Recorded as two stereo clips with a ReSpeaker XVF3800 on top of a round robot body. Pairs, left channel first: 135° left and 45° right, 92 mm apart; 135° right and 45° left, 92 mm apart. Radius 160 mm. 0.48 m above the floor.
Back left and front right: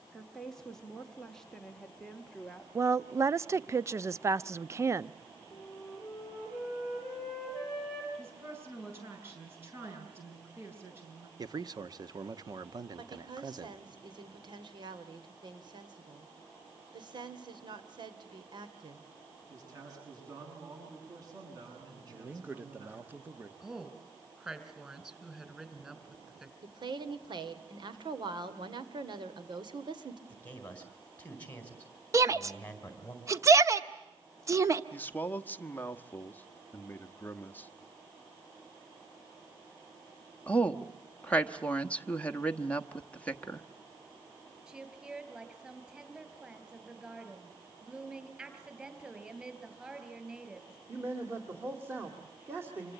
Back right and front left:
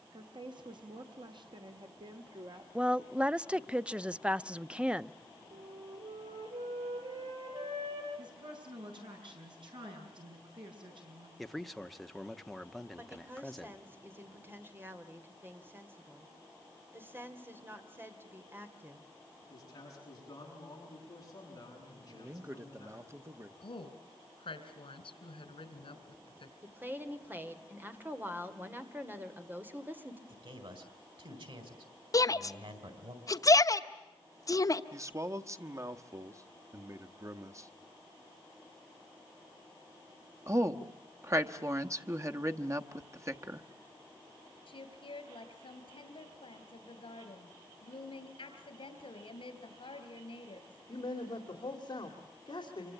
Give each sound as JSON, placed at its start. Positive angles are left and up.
{"t": 0.1, "sound": "a woman speaking", "azimuth_deg": 50, "distance_m": 1.8}
{"t": 2.8, "sound": "a woman speaking", "azimuth_deg": -25, "distance_m": 0.7}
{"t": 5.5, "sound": "a flute", "azimuth_deg": 50, "distance_m": 9.0}
{"t": 8.2, "sound": "a woman speaking", "azimuth_deg": 20, "distance_m": 8.5}
{"t": 11.4, "sound": "a man speaking", "azimuth_deg": -45, "distance_m": 1.3}
{"t": 13.0, "sound": "a woman speaking", "azimuth_deg": -20, "distance_m": 3.0}
{"t": 19.5, "sound": "a man speaking", "azimuth_deg": -85, "distance_m": 7.5}
{"t": 22.1, "sound": "a man speaking", "azimuth_deg": 10, "distance_m": 1.6}
{"t": 23.6, "sound": "a woman speaking", "azimuth_deg": -125, "distance_m": 3.5}
{"t": 26.6, "sound": "a woman speaking", "azimuth_deg": -20, "distance_m": 2.5}
{"t": 30.3, "sound": "a man speaking", "azimuth_deg": 65, "distance_m": 4.5}
{"t": 32.1, "sound": "a shout", "azimuth_deg": -90, "distance_m": 1.1}
{"t": 34.9, "sound": "a man speaking", "azimuth_deg": 75, "distance_m": 1.3}
{"t": 40.5, "sound": "a woman speaking", "azimuth_deg": 70, "distance_m": 1.3}
{"t": 44.7, "sound": "a woman speaking", "azimuth_deg": -120, "distance_m": 4.5}
{"t": 50.9, "sound": "a man speaking", "azimuth_deg": -100, "distance_m": 3.0}